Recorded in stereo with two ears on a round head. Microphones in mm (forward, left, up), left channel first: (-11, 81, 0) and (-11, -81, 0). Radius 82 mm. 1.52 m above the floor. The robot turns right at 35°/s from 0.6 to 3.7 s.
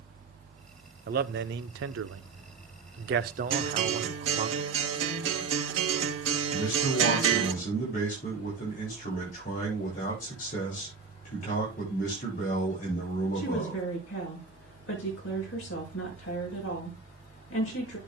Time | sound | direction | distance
1.1 | a man speaking | 130° right | 0.7 m
3.5 | a guitar | 80° right | 2.0 m
6.5 | a man speaking | 45° left (ahead or behind) | 8.5 m
13.3 | a woman speaking | 75° left (ahead or behind) | 6 m